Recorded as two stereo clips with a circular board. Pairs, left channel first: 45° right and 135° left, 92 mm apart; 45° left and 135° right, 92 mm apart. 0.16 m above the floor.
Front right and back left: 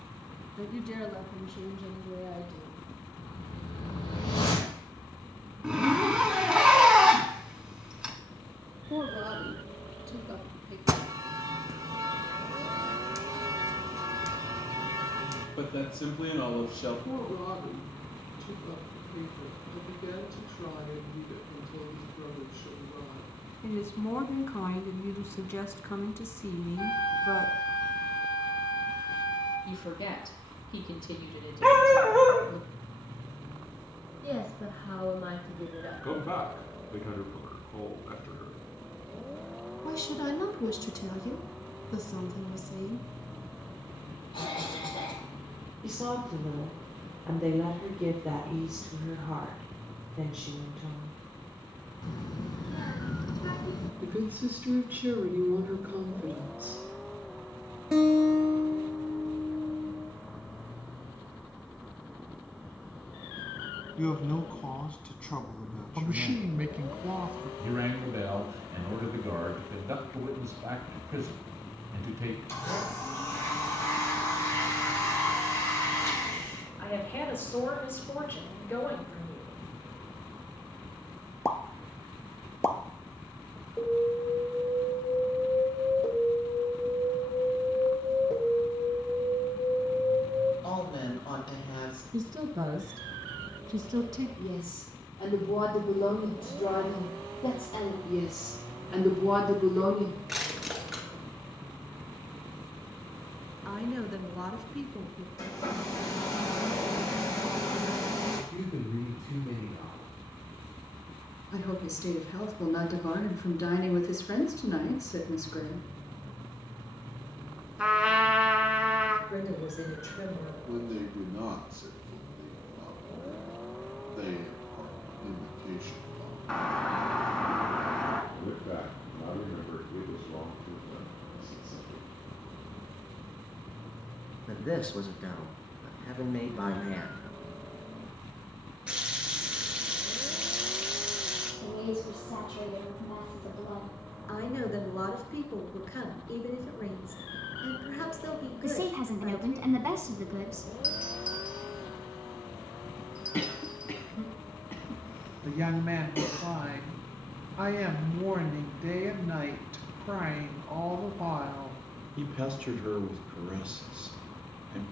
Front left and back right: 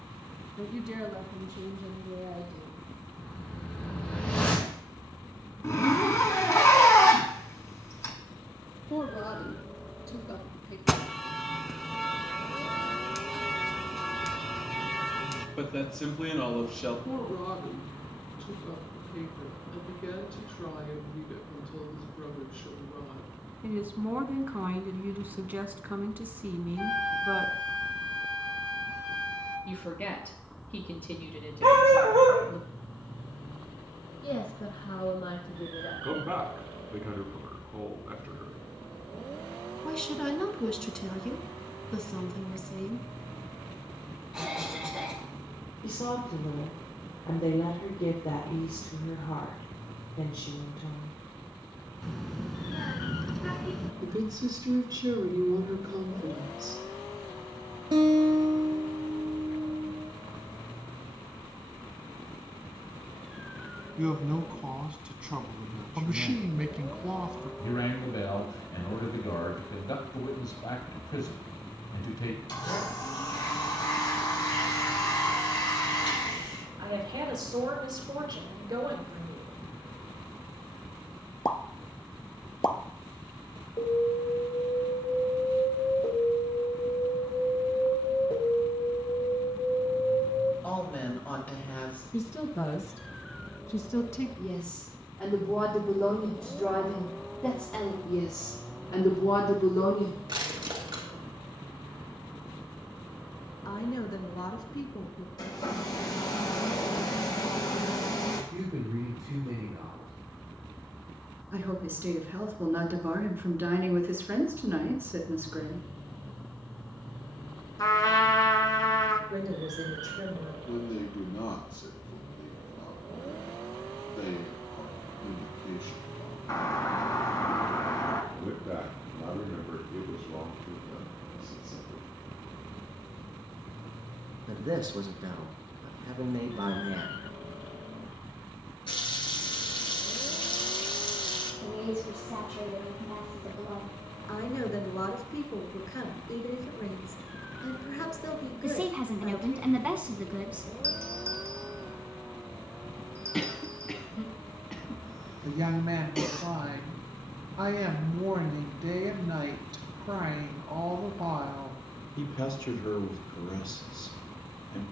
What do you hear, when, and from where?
0.6 s a woman speaking: 15° left, 1.0 m; by 2.8 s 135° right, 3 m
3.2 s a whoosh: 30° right, 4 m
5.6 s a zipper: 60° left, 1.9 m
8.9 s a woman speaking: 90° left, 3 m
10.9 s an alarm: 135° left, 1.0 m
15.6 s a man speaking: 40° right, 3 m
17.1 s a woman speaking: 30° right, 2.5 m
23.6 s a woman speaking: 80° right, 1.2 m
26.8 s a flute: 35° right, 3.5 m
29.7 s a woman speaking: 25° right, 3 m
31.6 s a dog barking: 140° right, 3.5 m
34.2 s a woman speaking: 20° left, 8 m
36.0 s a man speaking: 80° right, 2 m
39.8 s a woman speaking: 35° right, 1.7 m
44.3 s a cough: 55° right, 4.5 m
45.8 s a woman speaking: 50° left, 4 m
52.0 s a child speaking: 40° right, 1.0 m
54.0 s a woman speaking: 160° right, 2.5 m
57.9 s a guitar: 140° right, 3 m
64.0 s a man speaking: 85° right, 1.0 m
66.0 s a man speaking: 165° left, 1.1 m
67.6 s a man speaking: 80° left, 5 m
72.5 s a blender: 10° left, 5.5 m
76.8 s a woman speaking: 105° right, 4 m
81.5 s a pop: 10° left, 1.0 m
83.8 s an alarm: 40° left, 5.5 m
90.6 s a woman speaking: 25° right, 5 m
92.1 s a woman speaking: 95° left, 1.9 m
94.4 s a woman speaking: 35° right, 5 m
98.0 s a woman speaking: 45° left, 2.5 m
100.3 s crushing: 140° right, 2.5 m
103.7 s a woman speaking: 50° left, 1.9 m
105.4 s a hair dryer: 5° left, 6.5 m
108.5 s a man speaking: 95° right, 4 m
111.5 s a woman speaking: 80° right, 2.5 m
117.8 s a trumpet: 65° left, 1.3 m
119.3 s a woman speaking: 100° right, 4 m
120.7 s a man speaking: 75° left, 3.5 m
126.5 s a doorbell: 30° left, 1.9 m
128.3 s a man speaking: 55° right, 3.5 m
134.5 s a man speaking: 115° right, 2 m
138.9 s a running tap: 60° left, 1.5 m
141.6 s a woman speaking: 70° right, 4 m
144.3 s a woman speaking: 5° left, 2.5 m
148.6 s a woman speaking: 165° left, 1.6 m
150.8 s a doorbell: 160° right, 2.5 m
153.3 s a cough: 30° right, 1.1 m
155.4 s a woman speaking: 160° right, 2 m
162.2 s a man speaking: 60° left, 2.5 m